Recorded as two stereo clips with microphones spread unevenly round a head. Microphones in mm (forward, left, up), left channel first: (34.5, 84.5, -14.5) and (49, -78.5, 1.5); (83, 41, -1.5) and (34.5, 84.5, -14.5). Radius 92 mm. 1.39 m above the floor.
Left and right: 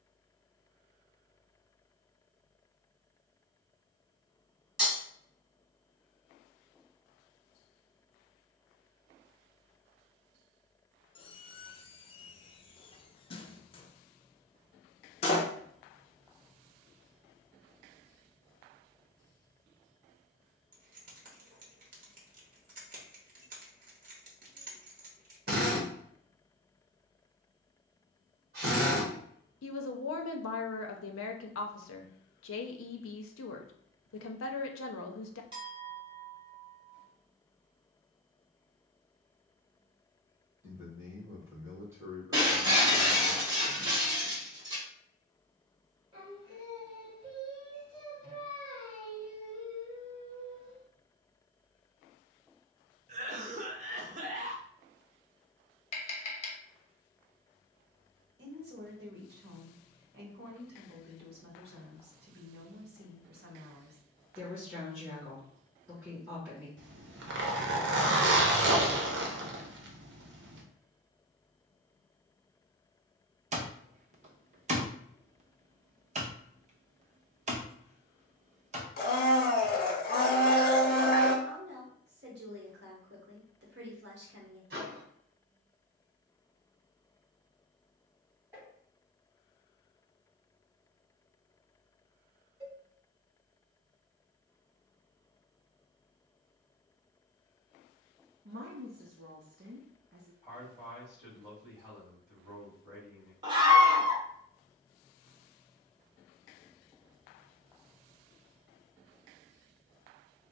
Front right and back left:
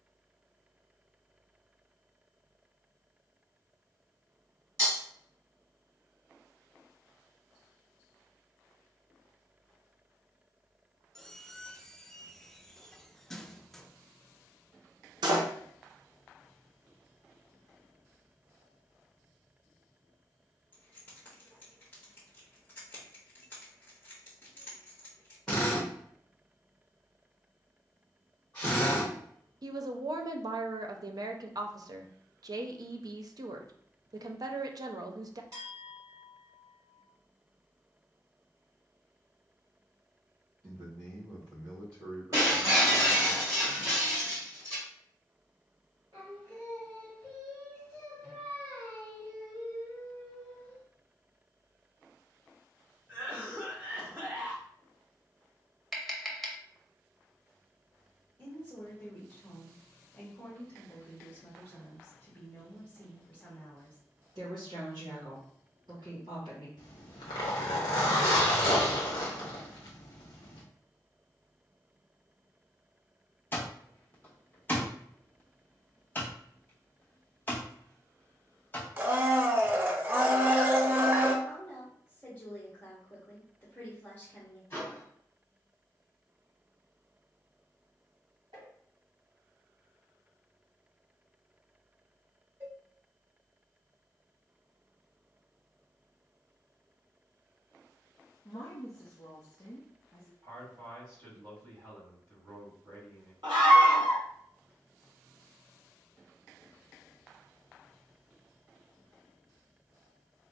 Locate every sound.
4.8 s breaking glass: 165° right, 1.7 m
11.2 s a squeak: 35° left, 0.6 m
15.2 s a door slam: 155° left, 0.6 m
20.7 s keys jangling: 95° right, 1.0 m
25.5 s a drill: 125° right, 1.4 m
29.6 s a woman speaking: 115° left, 0.6 m
35.5 s a clink: 150° right, 1.4 m
40.6 s a man speaking: 165° right, 1.4 m
42.3 s breaking glass: 155° right, 1.9 m
46.1 s singing: 150° right, 1.0 m
53.1 s a cough: 140° right, 0.5 m
55.9 s tapping: 50° left, 0.9 m
58.4 s a woman speaking: 120° right, 1.2 m
64.3 s a woman speaking: 170° right, 2 m
66.8 s a zipper: 80° right, 0.8 m
73.5 s an alarm clock: 80° right, 0.7 m
79.0 s a blender: 80° left, 1.1 m
81.5 s a woman speaking: 125° right, 1.2 m
84.7 s a microwave: 105° right, 1.3 m
88.5 s tapping: 165° right, 1.7 m
92.6 s a cowbell: 145° right, 2 m
98.5 s a woman speaking: 90° right, 0.6 m
100.4 s a man speaking: 160° right, 2 m
103.4 s a scream: 155° right, 0.6 m